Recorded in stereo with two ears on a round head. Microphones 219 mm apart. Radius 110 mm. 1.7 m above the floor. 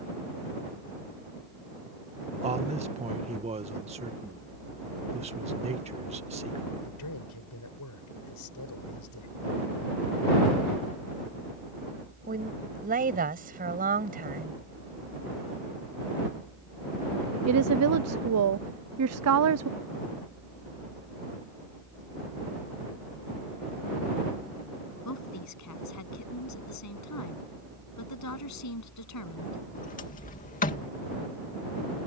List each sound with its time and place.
2.4 s a man speaking: 25° right (ahead or behind)
6.8 s a man speaking: 90° left
12.3 s a woman speaking: 35° right (ahead or behind)
17.5 s a woman speaking: 70° right (ahead or behind)
25.1 s a woman speaking: 80° left
29.8 s a sliding door: 35° left (ahead or behind)